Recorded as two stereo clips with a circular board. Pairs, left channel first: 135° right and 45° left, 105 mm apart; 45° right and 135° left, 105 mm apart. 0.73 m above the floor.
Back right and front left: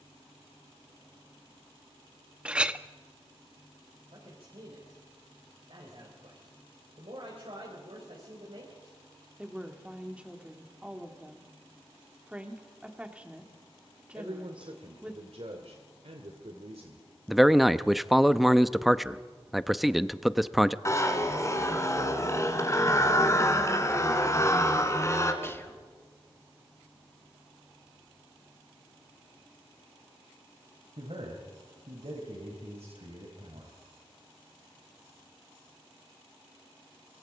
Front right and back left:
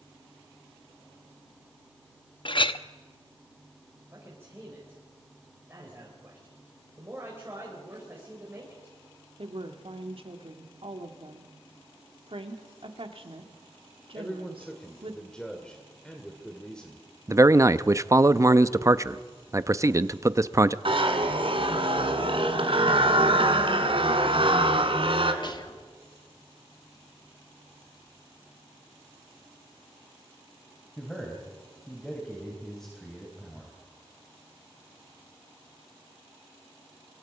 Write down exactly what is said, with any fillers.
If I could tame it, that is out of the question. The more I try, the worse I seem to make it. They were fine children, all of them. Frank, affectionate. Everyone took him to the judge, and with good reason. The very night which followed Marnu's departure, I proceeded to put this project... To her, he dedicated his creative power.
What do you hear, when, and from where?
2.5 s a clink: 35° right, 0.7 m
4.1 s a man speaking: 70° left, 4 m
9.4 s a woman speaking: 120° left, 2.0 m
14.2 s a man speaking: 35° left, 1.9 m
17.3 s a man speaking: 135° left, 0.6 m
20.9 s a zipper: 165° left, 2 m
25.4 s whispering: 75° right, 1.9 m
31.0 s a man speaking: 40° left, 4 m